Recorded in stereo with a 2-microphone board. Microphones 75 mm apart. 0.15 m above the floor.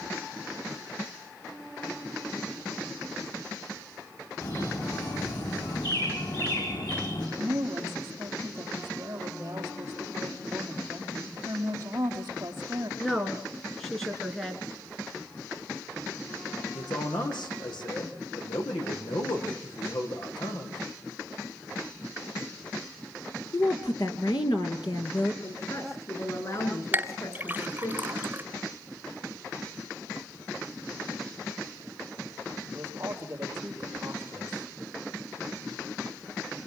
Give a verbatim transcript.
No, she shook her head. It's on us, I said, but nobody would know of it if we hold our tongue. You won't put that rain on again, will you? Trust you will allow me to express my suspicions. It was altogether too preposterous.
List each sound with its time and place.
4.4 s a bird: 65° left (ahead or behind), 9 m
7.4 s a woman speaking: 40° right (ahead or behind), 5.5 m
13.0 s a woman speaking: 5° left (ahead or behind), 1.9 m
16.8 s a man speaking: 80° left, 7 m
23.5 s a woman speaking: 55° left (ahead or behind), 2.5 m
25.4 s a woman speaking: 45° left (ahead or behind), 8.5 m
26.9 s a clink: 25° right (ahead or behind), 1.4 m
32.7 s a man speaking: 35° right (ahead or behind), 5.5 m